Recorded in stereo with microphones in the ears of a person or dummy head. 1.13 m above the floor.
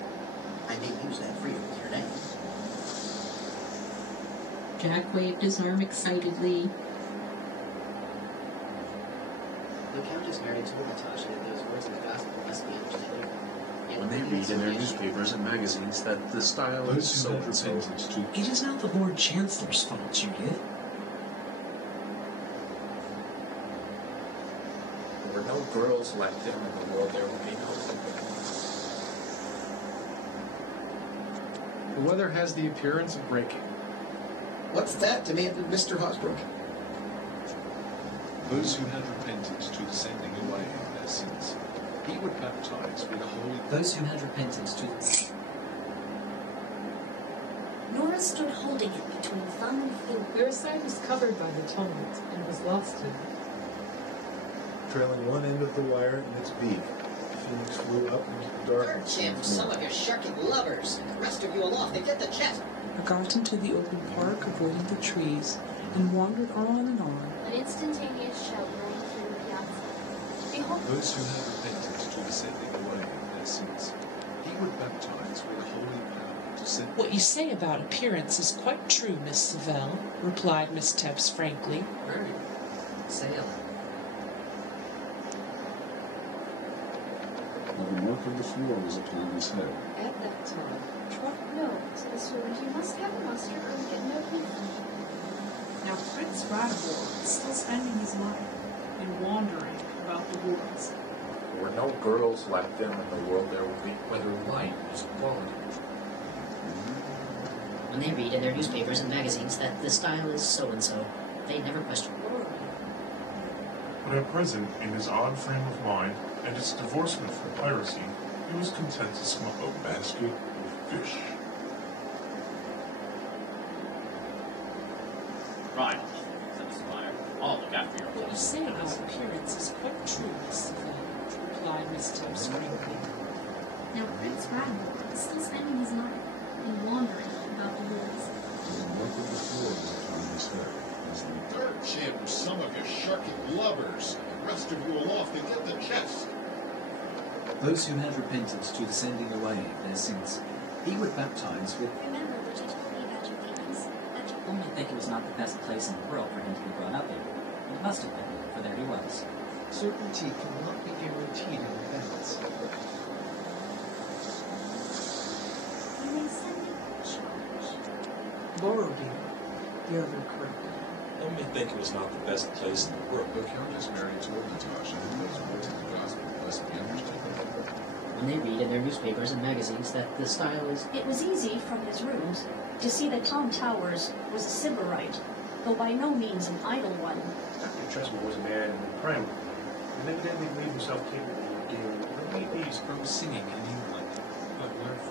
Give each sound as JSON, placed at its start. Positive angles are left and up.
{"t": 0.7, "sound": "a man speaking", "side_deg": 5, "distance_m": 0.9}
{"t": 4.8, "sound": "a woman speaking", "side_deg": 60, "distance_m": 1.3}
{"t": 9.9, "sound": "a man speaking", "side_deg": 40, "distance_m": 0.6}
{"t": 14.0, "sound": "a man speaking", "side_deg": -20, "distance_m": 0.5}
{"t": 16.9, "sound": "a man speaking", "side_deg": 10, "distance_m": 0.9}
{"t": 18.3, "sound": "a woman speaking", "side_deg": 0, "distance_m": 1.3}
{"t": 25.2, "sound": "a man speaking", "side_deg": -60, "distance_m": 0.6}
{"t": 32.0, "sound": "a man speaking", "side_deg": 80, "distance_m": 0.5}
{"t": 34.7, "sound": "a man speaking", "side_deg": 30, "distance_m": 0.9}
{"t": 38.5, "sound": "a man speaking", "side_deg": -10, "distance_m": 0.6}
{"t": 43.7, "sound": "a man speaking", "side_deg": -75, "distance_m": 1.3}
{"t": 45.0, "sound": "a crack", "side_deg": -15, "distance_m": 0.6}
{"t": 47.9, "sound": "a woman speaking", "side_deg": -85, "distance_m": 0.9}
{"t": 50.3, "sound": "a woman speaking", "side_deg": -50, "distance_m": 0.8}
{"t": 54.9, "sound": "a man speaking", "side_deg": 70, "distance_m": 1.0}
{"t": 58.8, "sound": "a man speaking", "side_deg": -50, "distance_m": 1.1}
{"t": 63.0, "sound": "a woman speaking", "side_deg": 75, "distance_m": 0.6}
{"t": 67.4, "sound": "a woman speaking", "side_deg": -10, "distance_m": 1.2}
{"t": 70.9, "sound": "a man speaking", "side_deg": 80, "distance_m": 0.6}
{"t": 77.0, "sound": "a woman speaking", "side_deg": 45, "distance_m": 0.6}
{"t": 82.0, "sound": "a man speaking", "side_deg": -80, "distance_m": 0.9}
{"t": 87.8, "sound": "a man speaking", "side_deg": 35, "distance_m": 0.8}
{"t": 90.0, "sound": "a woman speaking", "side_deg": 35, "distance_m": 0.9}
{"t": 91.5, "sound": "a woman speaking", "side_deg": -5, "distance_m": 1.4}
{"t": 95.8, "sound": "a woman speaking", "side_deg": -10, "distance_m": 1.3}
{"t": 101.5, "sound": "a man speaking", "side_deg": 20, "distance_m": 0.6}
{"t": 104.1, "sound": "a man speaking", "side_deg": -75, "distance_m": 0.9}
{"t": 107.9, "sound": "a man speaking", "side_deg": -40, "distance_m": 0.7}
{"t": 112.2, "sound": "a woman speaking", "side_deg": -60, "distance_m": 1.2}
{"t": 114.0, "sound": "a man speaking", "side_deg": -20, "distance_m": 1.1}
{"t": 119.6, "sound": "a man speaking", "side_deg": 10, "distance_m": 1.1}
{"t": 125.7, "sound": "a man speaking", "side_deg": -5, "distance_m": 1.4}
{"t": 128.1, "sound": "a woman speaking", "side_deg": 35, "distance_m": 0.6}
{"t": 133.9, "sound": "a woman speaking", "side_deg": 60, "distance_m": 1.3}
{"t": 138.7, "sound": "a man speaking", "side_deg": -70, "distance_m": 1.3}
{"t": 141.5, "sound": "a man speaking", "side_deg": 55, "distance_m": 1.0}
{"t": 147.6, "sound": "a man speaking", "side_deg": -5, "distance_m": 1.4}
{"t": 152.0, "sound": "a woman speaking", "side_deg": -35, "distance_m": 0.9}
{"t": 154.5, "sound": "a man speaking", "side_deg": -5, "distance_m": 1.5}
{"t": 159.7, "sound": "a man speaking", "side_deg": -60, "distance_m": 0.6}
{"t": 166.0, "sound": "a woman speaking", "side_deg": 10, "distance_m": 1.2}
{"t": 168.6, "sound": "a woman speaking", "side_deg": -20, "distance_m": 0.8}
{"t": 171.2, "sound": "a man speaking", "side_deg": -40, "distance_m": 0.8}
{"t": 173.3, "sound": "a man speaking", "side_deg": 60, "distance_m": 0.8}
{"t": 178.1, "sound": "a man speaking", "side_deg": -30, "distance_m": 0.5}
{"t": 180.9, "sound": "a woman speaking", "side_deg": 10, "distance_m": 1.2}
{"t": 187.6, "sound": "a man speaking", "side_deg": -10, "distance_m": 1.3}
{"t": 192.9, "sound": "a man speaking", "side_deg": 35, "distance_m": 0.6}